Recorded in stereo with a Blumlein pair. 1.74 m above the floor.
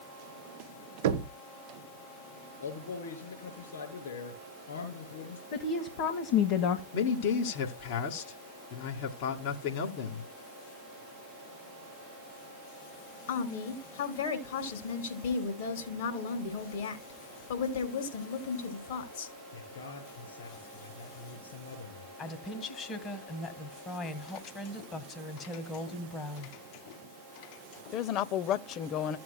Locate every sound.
1.0 s knocking: 55° right, 1.0 m
2.6 s a man speaking: 60° left, 5.5 m
5.5 s a woman speaking: 45° left, 1.3 m
6.9 s a man speaking: 50° left, 2 m
13.3 s a woman speaking: 55° left, 3 m
19.5 s a man speaking: 60° left, 5.5 m
22.2 s a woman speaking: 25° left, 1.8 m
27.9 s a woman speaking: 35° left, 0.7 m